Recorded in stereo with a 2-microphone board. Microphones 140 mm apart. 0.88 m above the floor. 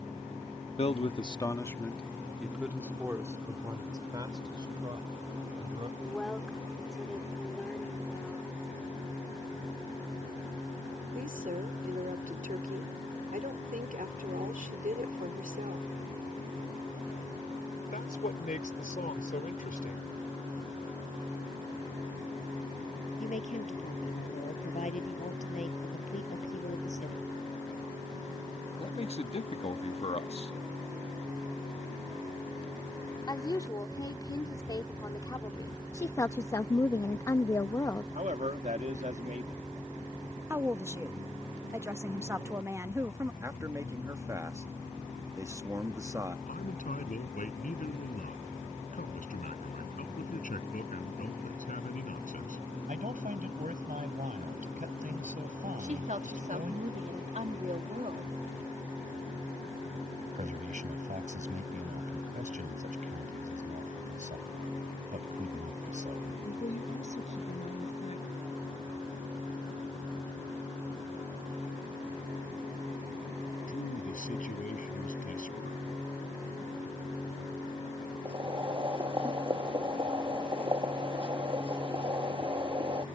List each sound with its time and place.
0.8 s a man speaking: 50° left (ahead or behind); by 5.9 s 40° right (ahead or behind)
6.0 s a woman speaking: 5° left (ahead or behind)
11.1 s a woman speaking: 75° right (ahead or behind)
17.9 s a man speaking: 80° left
23.2 s a woman speaking: 65° left (ahead or behind)
28.8 s a man speaking: 45° left (ahead or behind)
33.3 s a woman speaking: 30° left (ahead or behind)
35.9 s a woman speaking: 25° left (ahead or behind)
38.1 s a man speaking: 60° right (ahead or behind)
40.5 s a woman speaking: 20° right (ahead or behind)
43.4 s a man speaking: 20° right (ahead or behind)
46.5 s a man speaking: 80° left
52.9 s a man speaking: 70° right (ahead or behind)
55.8 s a woman speaking: 60° right (ahead or behind)
60.3 s a man speaking: 65° right (ahead or behind)
66.4 s a woman speaking: 55° left (ahead or behind)
73.7 s a man speaking: 70° left (ahead or behind)
78.2 s boiling: 35° right (ahead or behind)